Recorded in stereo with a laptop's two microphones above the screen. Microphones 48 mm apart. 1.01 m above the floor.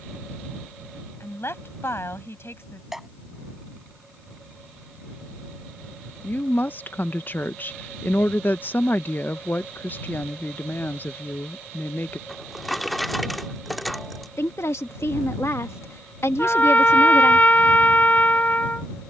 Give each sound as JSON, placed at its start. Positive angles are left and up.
{"t": 1.2, "sound": "a woman speaking", "side_deg": 60}
{"t": 2.9, "sound": "dripping", "side_deg": -10}
{"t": 6.2, "sound": "a woman speaking", "side_deg": 40}
{"t": 12.3, "sound": "a drawer", "side_deg": 5}
{"t": 14.4, "sound": "a woman speaking", "side_deg": 70}
{"t": 16.4, "sound": "a trumpet", "side_deg": 35}